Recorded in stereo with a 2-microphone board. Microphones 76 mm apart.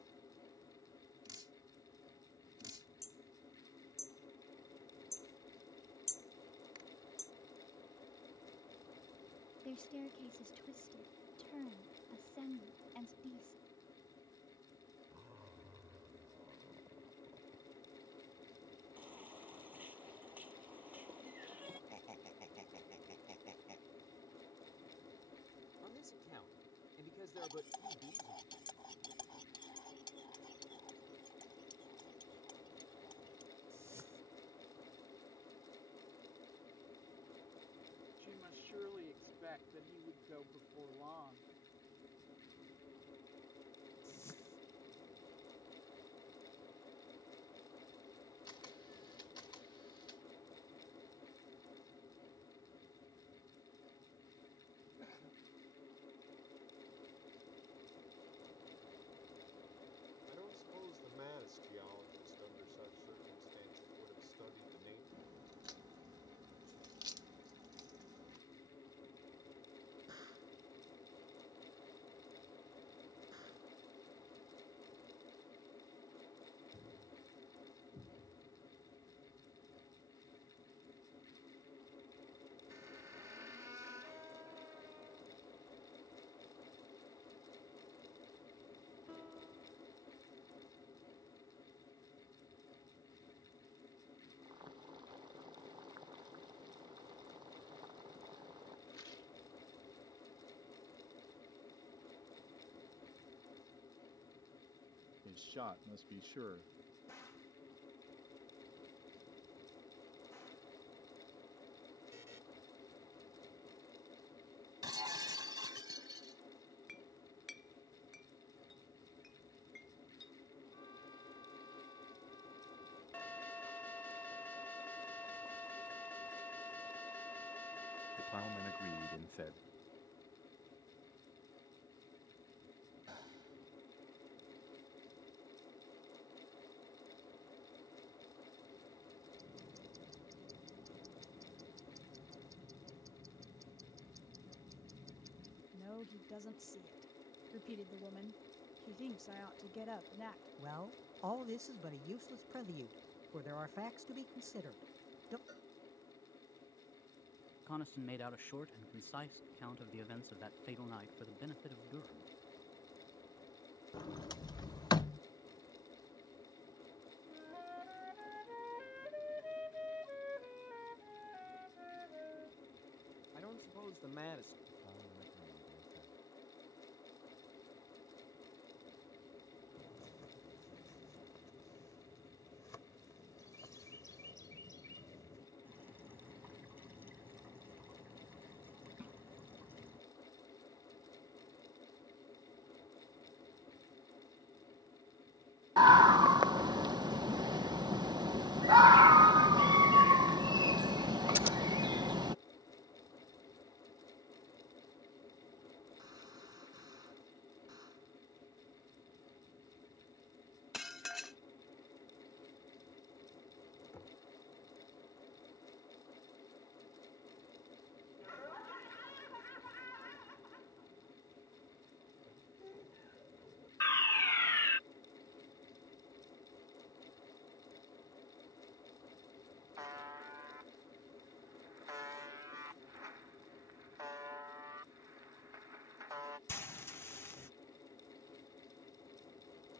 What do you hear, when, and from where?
1.2 s dripping: 60° right (ahead or behind)
3.0 s hammering: 5° right (ahead or behind)
6.8 s a finger snap: 75° right (ahead or behind)
9.6 s a woman speaking: 15° left (ahead or behind)
15.1 s a zipper: 35° right (ahead or behind)
19.0 s a baby crying: 20° right (ahead or behind)
21.9 s a squeak: 35° left (ahead or behind)
25.8 s a man speaking: 50° left (ahead or behind)
27.4 s cutlery clinking: 85° left
33.7 s a whoosh: 35° right (ahead or behind)
38.2 s a woman speaking: 30° right (ahead or behind)
44.0 s a whoosh: 35° left (ahead or behind)
48.5 s a camera shutter: 75° left (ahead or behind)
55.0 s a cough: 45° left (ahead or behind)
60.3 s a man speaking: 60° right (ahead or behind)
65.1 s a crack: 60° right (ahead or behind)
70.1 s a gunshot: 60° right (ahead or behind)
76.7 s a thud: 65° right (ahead or behind)
82.7 s a squeak: 40° right (ahead or behind)
89.1 s a guitar: 20° right (ahead or behind)
94.4 s boiling: 85° right
98.9 s a rattle: 60° left (ahead or behind)
105.2 s a man speaking: 75° right (ahead or behind)
107.1 s a gunshot: 40° left (ahead or behind)
112.1 s a buzzer: 40° right (ahead or behind)
114.8 s breaking glass: 60° right (ahead or behind)
116.9 s a clink: centre (ahead or behind)
120.7 s a trumpet: 85° left
123.1 s an alarm: 25° left (ahead or behind)
128.2 s a man speaking: 25° left (ahead or behind)
133.1 s a gunshot: 70° right (ahead or behind)
139.4 s ticking: 45° right (ahead or behind)
145.7 s a woman speaking: 5° left (ahead or behind)
150.6 s a man speaking: 40° right (ahead or behind)
155.5 s a cowbell: 55° right (ahead or behind)
157.7 s a man speaking: 25° left (ahead or behind)
163.9 s a sliding door: 65° left (ahead or behind)
167.3 s a flute: 15° right (ahead or behind)
173.3 s a man speaking: 25° left (ahead or behind)
174.7 s a man speaking: 60° left (ahead or behind)
179.8 s a bird: 50° left (ahead or behind)
185.7 s dripping: 25° right (ahead or behind)
189.0 s a snare drum: 20° right (ahead or behind)
195.8 s a scream: 70° right (ahead or behind)
201.3 s scissors: 30° right (ahead or behind)
206.0 s a gunshot: 55° right (ahead or behind)
210.7 s dishes clattering: 5° right (ahead or behind)
213.9 s knocking: 35° left (ahead or behind)
218.2 s laughter: 35° left (ahead or behind)
223.8 s a fire alarm: 40° left (ahead or behind)
229.8 s a buzzer: 45° right (ahead or behind)
236.5 s frying: 30° left (ahead or behind)